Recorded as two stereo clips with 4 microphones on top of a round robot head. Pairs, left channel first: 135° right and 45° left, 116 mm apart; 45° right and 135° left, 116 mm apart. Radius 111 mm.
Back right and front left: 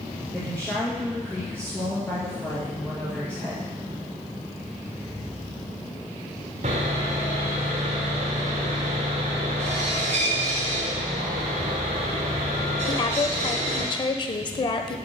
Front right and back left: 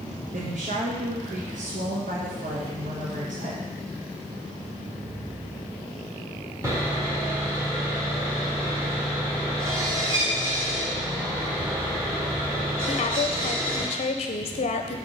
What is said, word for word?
They can shy through the creek swollen by the flood and going over his head. Fabulous cherry trees throughout the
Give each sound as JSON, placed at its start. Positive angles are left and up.
{"t": 0.3, "sound": "a woman speaking", "azimuth_deg": 140, "distance_m": 2.0}
{"t": 6.6, "sound": "sawing", "azimuth_deg": 75, "distance_m": 1.5}
{"t": 12.9, "sound": "a woman speaking", "azimuth_deg": -85, "distance_m": 0.8}